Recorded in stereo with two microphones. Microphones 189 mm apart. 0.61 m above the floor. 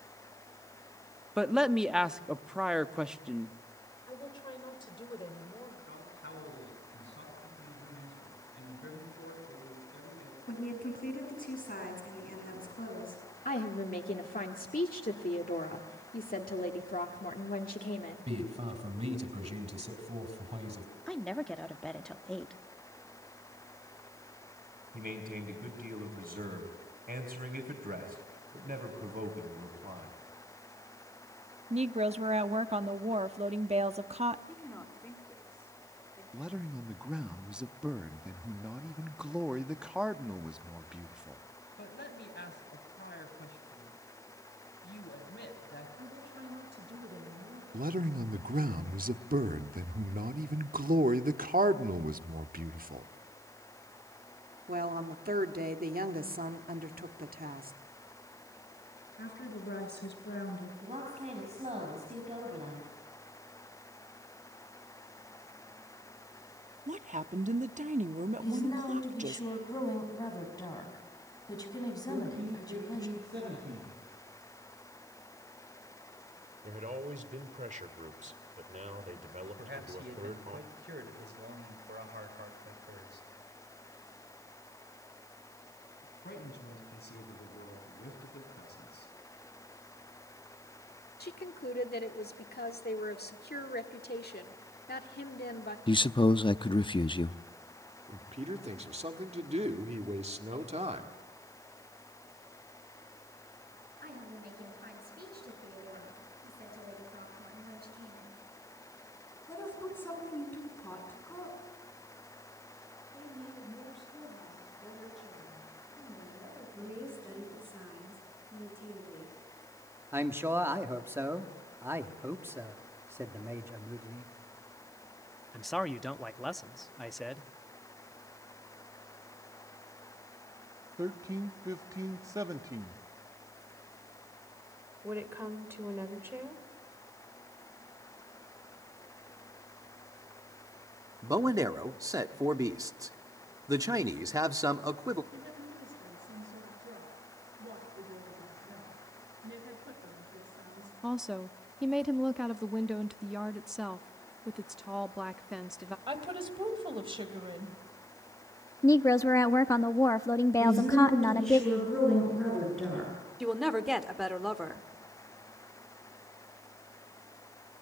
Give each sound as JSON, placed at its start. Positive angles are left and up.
{"t": 1.4, "sound": "a man speaking", "side_deg": -5, "distance_m": 0.7}
{"t": 4.1, "sound": "a woman speaking", "side_deg": 25, "distance_m": 3.0}
{"t": 5.9, "sound": "a man speaking", "side_deg": 75, "distance_m": 6.5}
{"t": 10.5, "sound": "a woman speaking", "side_deg": 50, "distance_m": 7.5}
{"t": 13.4, "sound": "a woman speaking", "side_deg": 50, "distance_m": 1.5}
{"t": 18.3, "sound": "a man speaking", "side_deg": -35, "distance_m": 4.5}
{"t": 21.1, "sound": "a woman speaking", "side_deg": 5, "distance_m": 0.9}
{"t": 24.9, "sound": "a man speaking", "side_deg": -50, "distance_m": 3.5}
{"t": 31.7, "sound": "a woman speaking", "side_deg": -35, "distance_m": 0.9}
{"t": 34.5, "sound": "a woman speaking", "side_deg": 10, "distance_m": 2.5}
{"t": 36.3, "sound": "a man speaking", "side_deg": -5, "distance_m": 0.6}
{"t": 41.8, "sound": "a man speaking", "side_deg": 70, "distance_m": 4.0}
{"t": 46.0, "sound": "a woman speaking", "side_deg": -65, "distance_m": 8.0}
{"t": 47.7, "sound": "a man speaking", "side_deg": -50, "distance_m": 1.0}
{"t": 54.7, "sound": "a woman speaking", "side_deg": -55, "distance_m": 1.5}
{"t": 59.2, "sound": "a woman speaking", "side_deg": 60, "distance_m": 8.5}
{"t": 60.8, "sound": "a woman speaking", "side_deg": -35, "distance_m": 5.0}
{"t": 66.9, "sound": "a woman speaking", "side_deg": -40, "distance_m": 0.7}
{"t": 68.4, "sound": "a woman speaking", "side_deg": 20, "distance_m": 5.0}
{"t": 72.1, "sound": "a man speaking", "side_deg": -65, "distance_m": 7.0}
{"t": 76.6, "sound": "a man speaking", "side_deg": -40, "distance_m": 2.0}
{"t": 79.6, "sound": "a man speaking", "side_deg": -65, "distance_m": 3.5}
{"t": 86.0, "sound": "a man speaking", "side_deg": 60, "distance_m": 5.5}
{"t": 91.2, "sound": "a woman speaking", "side_deg": 60, "distance_m": 1.7}
{"t": 95.9, "sound": "a man speaking", "side_deg": 25, "distance_m": 0.6}
{"t": 98.1, "sound": "a man speaking", "side_deg": -35, "distance_m": 1.8}
{"t": 104.0, "sound": "a woman speaking", "side_deg": -55, "distance_m": 7.0}
{"t": 109.5, "sound": "a woman speaking", "side_deg": 10, "distance_m": 7.0}
{"t": 113.1, "sound": "a woman speaking", "side_deg": 0, "distance_m": 9.5}
{"t": 116.7, "sound": "a woman speaking", "side_deg": -10, "distance_m": 8.5}
{"t": 120.1, "sound": "a man speaking", "side_deg": -15, "distance_m": 1.3}
{"t": 125.5, "sound": "a man speaking", "side_deg": 0, "distance_m": 0.6}
{"t": 131.0, "sound": "a man speaking", "side_deg": -20, "distance_m": 0.7}
{"t": 135.0, "sound": "a woman speaking", "side_deg": -10, "distance_m": 2.5}
{"t": 141.2, "sound": "a man speaking", "side_deg": -20, "distance_m": 0.9}
{"t": 145.3, "sound": "a woman speaking", "side_deg": -80, "distance_m": 7.0}
{"t": 151.0, "sound": "a woman speaking", "side_deg": -5, "distance_m": 0.6}
{"t": 156.1, "sound": "a woman speaking", "side_deg": -30, "distance_m": 2.5}
{"t": 158.8, "sound": "a woman speaking", "side_deg": 15, "distance_m": 0.6}
{"t": 160.6, "sound": "a woman speaking", "side_deg": 0, "distance_m": 8.5}
{"t": 163.4, "sound": "a woman speaking", "side_deg": 0, "distance_m": 1.4}